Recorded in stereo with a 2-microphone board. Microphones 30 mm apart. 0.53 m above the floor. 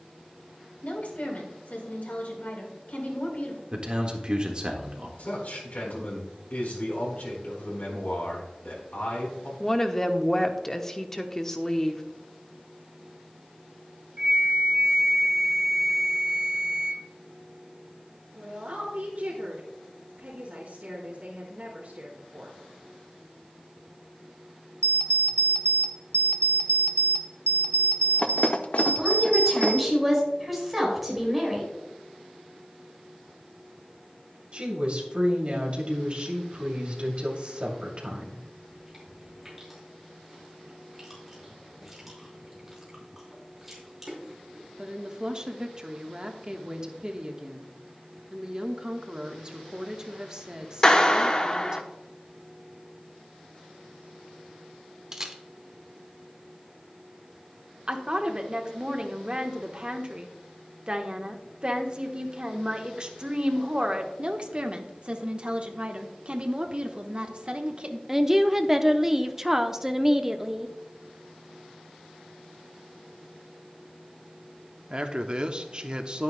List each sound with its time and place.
0.8 s a woman speaking: 70° left (ahead or behind), 3.5 m
3.7 s a man speaking: 30° right (ahead or behind), 1.4 m
5.2 s a man speaking: 70° left (ahead or behind), 4 m
9.6 s a woman speaking: 15° left (ahead or behind), 0.9 m
14.2 s a flute: 25° right (ahead or behind), 0.6 m
18.3 s a woman speaking: 50° right (ahead or behind), 3 m
24.8 s an alarm clock: 50° left (ahead or behind), 0.6 m
28.8 s a woman speaking: centre (ahead or behind), 4.5 m
34.5 s a woman speaking: 40° right (ahead or behind), 2.5 m
38.7 s chewing: 5° right (ahead or behind), 3.5 m
44.8 s a woman speaking: 25° right (ahead or behind), 1.1 m
50.8 s a clap: 30° left (ahead or behind), 0.8 m
55.1 s a camera shutter: 15° right (ahead or behind), 1.0 m
57.9 s a woman speaking: 30° right (ahead or behind), 1.1 m
64.2 s a woman speaking: 35° right (ahead or behind), 1.0 m
68.1 s a woman speaking: 10° right (ahead or behind), 0.7 m
74.9 s a man speaking: 30° right (ahead or behind), 0.7 m